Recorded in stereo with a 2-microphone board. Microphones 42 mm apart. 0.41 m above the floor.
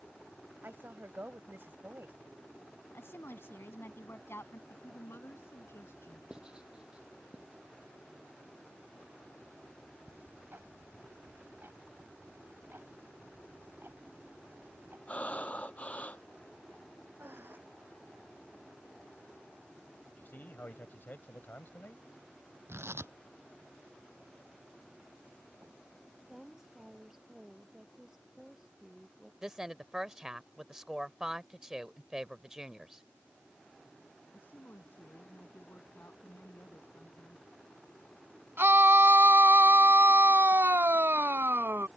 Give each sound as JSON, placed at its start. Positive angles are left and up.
{"t": 0.6, "sound": "a woman speaking", "side_deg": -60}
{"t": 2.9, "sound": "a woman speaking", "side_deg": 65}
{"t": 4.7, "sound": "a woman speaking", "side_deg": 75}
{"t": 6.3, "sound": "writing", "side_deg": -20}
{"t": 10.1, "sound": "ticking", "side_deg": -60}
{"t": 15.1, "sound": "breathing", "side_deg": 35}
{"t": 17.2, "sound": "breathing", "side_deg": -55}
{"t": 20.1, "sound": "a man speaking", "side_deg": 50}
{"t": 22.7, "sound": "tearing paper", "side_deg": -75}
{"t": 26.3, "sound": "a woman speaking", "side_deg": -15}
{"t": 29.4, "sound": "a woman speaking", "side_deg": -15}
{"t": 34.3, "sound": "a woman speaking", "side_deg": 55}
{"t": 38.6, "sound": "a scream", "side_deg": -65}